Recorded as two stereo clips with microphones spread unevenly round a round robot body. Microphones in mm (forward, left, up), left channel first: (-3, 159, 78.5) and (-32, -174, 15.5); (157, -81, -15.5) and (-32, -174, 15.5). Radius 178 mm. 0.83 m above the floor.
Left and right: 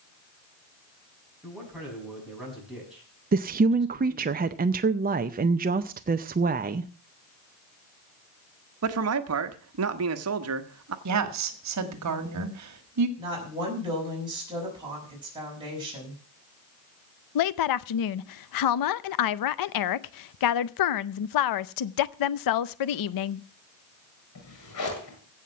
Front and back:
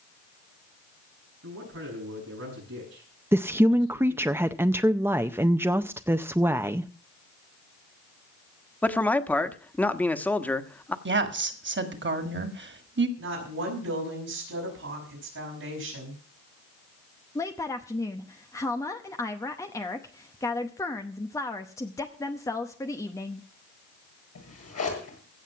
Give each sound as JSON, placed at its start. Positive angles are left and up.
{"t": 1.4, "sound": "a man speaking", "azimuth_deg": 175, "distance_m": 6.5}
{"t": 3.3, "sound": "a woman speaking", "azimuth_deg": -70, "distance_m": 0.6}
{"t": 8.8, "sound": "a man speaking", "azimuth_deg": -55, "distance_m": 1.2}
{"t": 11.1, "sound": "a woman speaking", "azimuth_deg": -120, "distance_m": 2.0}
{"t": 13.2, "sound": "a woman speaking", "azimuth_deg": -170, "distance_m": 5.0}
{"t": 17.4, "sound": "a woman speaking", "azimuth_deg": 90, "distance_m": 0.6}
{"t": 24.4, "sound": "a drawer", "azimuth_deg": 35, "distance_m": 9.0}